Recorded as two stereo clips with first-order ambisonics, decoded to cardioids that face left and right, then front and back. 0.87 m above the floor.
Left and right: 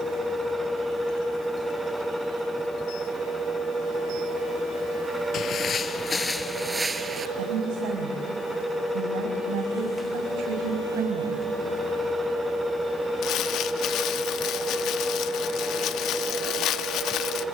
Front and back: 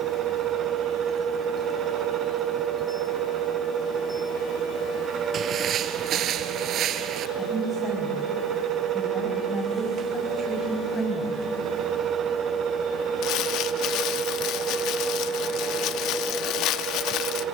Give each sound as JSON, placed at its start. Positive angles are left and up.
{"t": 5.3, "sound": "footsteps", "azimuth_deg": 135, "distance_m": 1.2}
{"t": 7.4, "sound": "a woman speaking", "azimuth_deg": -85, "distance_m": 4.5}
{"t": 13.2, "sound": "crumpling", "azimuth_deg": 40, "distance_m": 0.7}